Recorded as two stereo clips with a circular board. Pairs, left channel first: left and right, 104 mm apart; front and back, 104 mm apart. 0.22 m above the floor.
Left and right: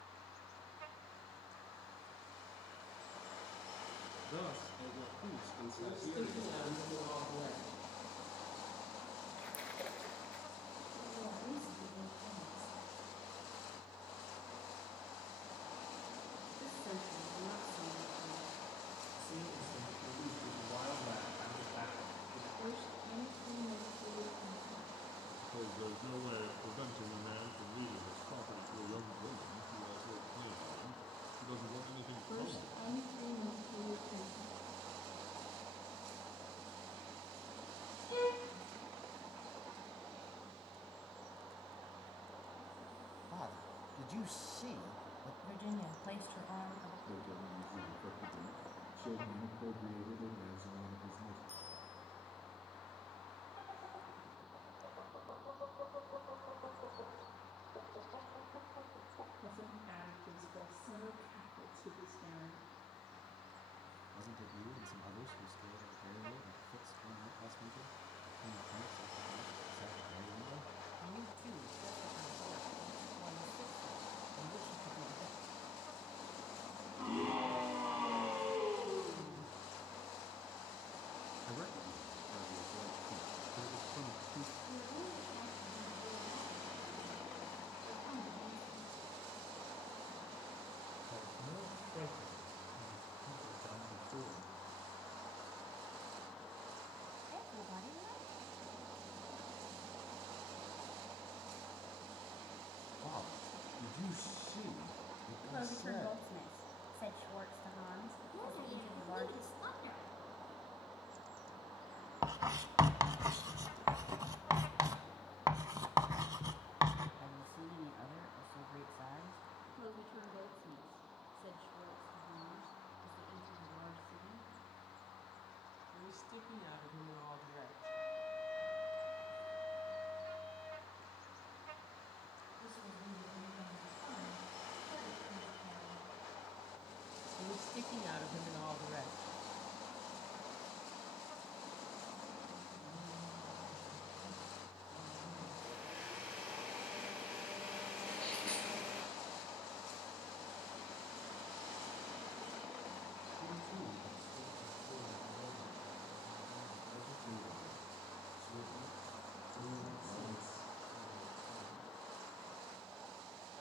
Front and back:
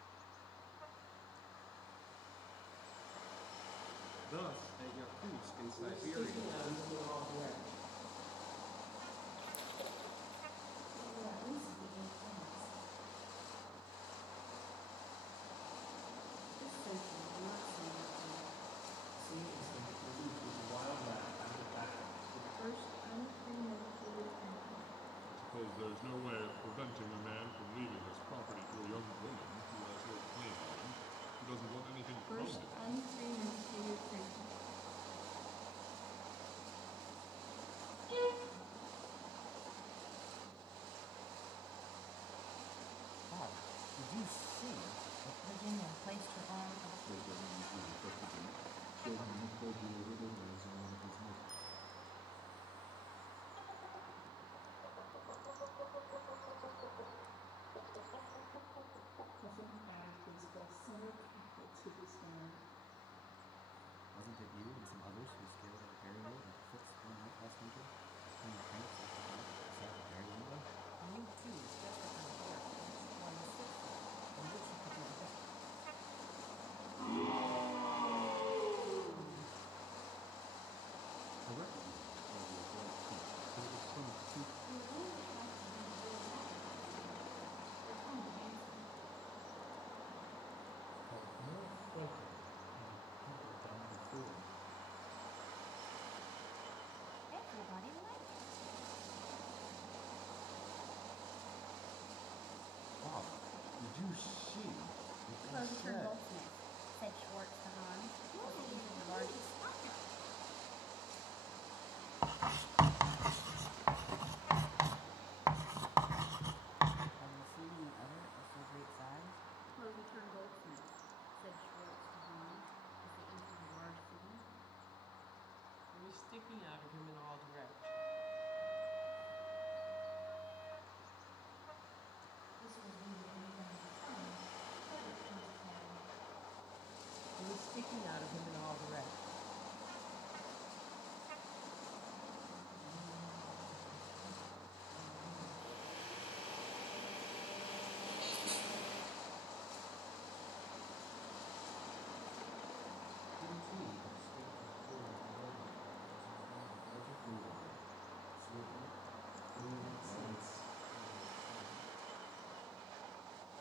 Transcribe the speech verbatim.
Thus, they get peace in Siberia. This section will not seem seen as the produced with wild land and the back. The first because there's no way of preventing a man from leaving his property to a young woman who has no claim on him. He doesn't want anything from him. First, unclean and clear thinking. Bob, did you see what Virginia placed her arm up? She doesn't usually affect Virginia. She hasn't told you a little or is on his neck. Nothing additives but center cackle to this man. Wasn't it you and some others who stayed at the ferry boat and fixed one night last winter? When the fence at the back beside the ferry window? And you too, just to compare which one was fixed and which you could do the best. I recognize it as a slight tweak, but it was from the truth. Everybody liked it. Bob, did you see what Closey turned Goldsmith, said Schwartz to Hans, as they entered the largest. Have you seen any other of so great size? Closey turned Goldsmith, said Schwartz to Hans, as they entered the large city. It was sticking out of him in all directions. This was really anything fun, but it was carry. It was sticking out of him in all directions.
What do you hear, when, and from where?
4.3 s a man speaking: 65° left, 2.5 m; by 6.8 s 115° left, 3.5 m
5.8 s a woman speaking: 110° left, 8 m
9.4 s a splash: 15° left, 0.9 m
11.0 s a woman speaking: 110° left, 9.5 m
16.6 s a woman speaking: 40° left, 4.5 m
19.1 s a man speaking: 50° left, 7 m
22.6 s a woman speaking: 70° right, 3.5 m
25.3 s a man speaking: 95° right, 2.5 m
32.3 s a woman speaking: 85° left, 2 m
38.1 s a violin: 145° left, 2.0 m
43.3 s a man speaking: straight ahead, 1.0 m
45.4 s a woman speaking: 135° left, 1.5 m
47.1 s a man speaking: 155° right, 3.5 m
51.5 s a bicycle bell: 95° left, 7.5 m
53.6 s laughter: 30° left, 5 m
59.4 s a woman speaking: 25° right, 3.5 m
64.1 s a man speaking: 60° right, 1.4 m
71.0 s a man speaking: 145° right, 1.3 m
77.0 s a scream: 25° right, 2 m
81.5 s a man speaking: 175° left, 1.8 m
84.7 s a woman speaking: 100° left, 7.5 m
91.1 s a man speaking: 10° right, 4 m
97.3 s a woman speaking: 55° right, 1.0 m
103.0 s a man speaking: 65° left, 1.8 m
105.4 s a woman speaking: 60° left, 1.6 m
108.3 s a woman speaking: 50° left, 2 m
112.2 s writing: 135° right, 0.5 m
117.2 s a man speaking: 40° right, 1.0 m
119.7 s a woman speaking: 70° right, 2.5 m
125.9 s a woman speaking: 105° left, 1.6 m
127.8 s a flute: 145° left, 0.9 m
132.6 s a woman speaking: 50° left, 7.5 m
137.4 s a woman speaking: 10° right, 1.0 m
142.8 s a woman speaking: 70° left, 10 m
145.6 s a blender: 15° right, 4 m
148.0 s a sneeze: 170° left, 4 m
153.4 s a man speaking: 115° left, 5 m
156.9 s a man speaking: 65° left, 5.5 m
159.6 s a man speaking: 70° left, 8.5 m